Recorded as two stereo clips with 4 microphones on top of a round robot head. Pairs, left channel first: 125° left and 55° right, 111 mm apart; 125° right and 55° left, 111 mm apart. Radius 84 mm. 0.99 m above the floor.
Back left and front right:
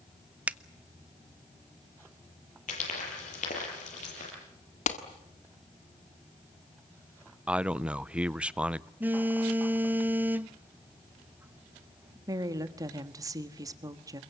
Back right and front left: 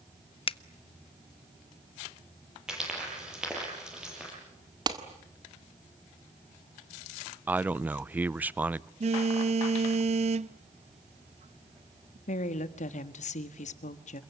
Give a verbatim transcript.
I don't know, he responded. Mary looked at him to see if he spoke Jap-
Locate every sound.
0.5 s a finger snap: 130° right, 0.6 m
2.7 s frying: 135° left, 9 m
4.9 s a clap: 110° left, 1.8 m
7.5 s a man speaking: 5° left, 0.6 m
9.0 s a phone buzzing: 20° left, 0.5 m
12.3 s a woman speaking: 115° right, 1.4 m